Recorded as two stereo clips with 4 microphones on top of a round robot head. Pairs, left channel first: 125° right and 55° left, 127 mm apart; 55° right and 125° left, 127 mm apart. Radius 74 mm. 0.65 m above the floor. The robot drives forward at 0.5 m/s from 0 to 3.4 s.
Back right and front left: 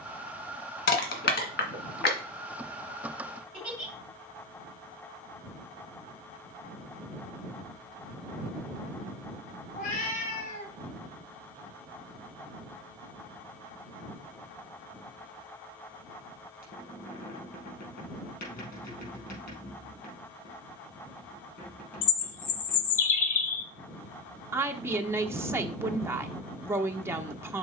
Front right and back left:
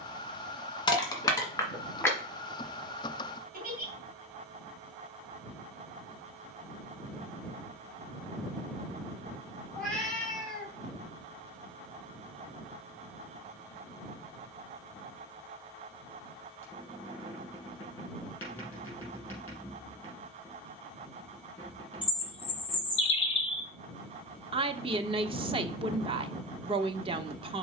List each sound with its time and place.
0.9 s crushing: 115° right, 1.7 m; by 2.2 s 130° right, 2 m
3.5 s a giggle: 135° left, 2.5 m
9.7 s a cat meowing: 145° right, 2.5 m
16.6 s a squeak: 130° right, 4 m
22.0 s a bird: 110° right, 1.3 m
24.5 s a woman speaking: 120° left, 0.9 m